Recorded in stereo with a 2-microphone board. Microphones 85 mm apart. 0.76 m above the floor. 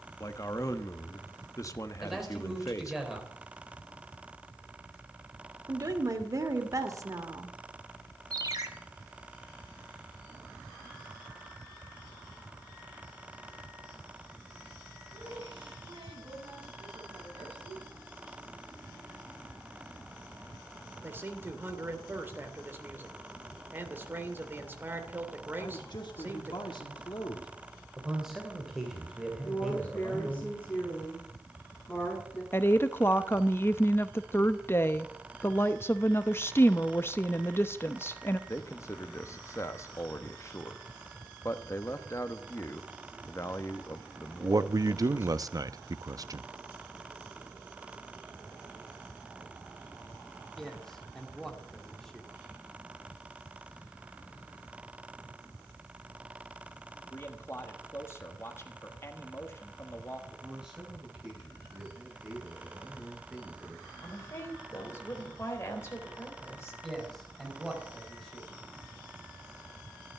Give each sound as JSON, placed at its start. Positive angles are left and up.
{"t": 0.2, "sound": "a man speaking", "side_deg": 40, "distance_m": 1.1}
{"t": 2.0, "sound": "a man speaking", "side_deg": -5, "distance_m": 4.0}
{"t": 5.7, "sound": "a woman speaking", "side_deg": -45, "distance_m": 1.9}
{"t": 8.3, "sound": "a ringtone", "side_deg": -50, "distance_m": 2.0}
{"t": 15.1, "sound": "a woman speaking", "side_deg": -60, "distance_m": 8.5}
{"t": 21.0, "sound": "a man speaking", "side_deg": -25, "distance_m": 2.5}
{"t": 25.6, "sound": "a man speaking", "side_deg": 65, "distance_m": 1.8}
{"t": 28.0, "sound": "a man speaking", "side_deg": -5, "distance_m": 2.5}
{"t": 29.4, "sound": "a woman speaking", "side_deg": 20, "distance_m": 6.0}
{"t": 32.5, "sound": "a woman speaking", "side_deg": 30, "distance_m": 0.6}
{"t": 38.5, "sound": "a man speaking", "side_deg": 35, "distance_m": 1.0}
{"t": 44.4, "sound": "a man speaking", "side_deg": -45, "distance_m": 0.6}
{"t": 50.6, "sound": "a man speaking", "side_deg": 5, "distance_m": 2.5}
{"t": 57.1, "sound": "a man speaking", "side_deg": 30, "distance_m": 1.4}
{"t": 60.3, "sound": "a man speaking", "side_deg": -10, "distance_m": 9.5}
{"t": 64.0, "sound": "a woman speaking", "side_deg": 35, "distance_m": 4.0}
{"t": 66.8, "sound": "a man speaking", "side_deg": 5, "distance_m": 5.0}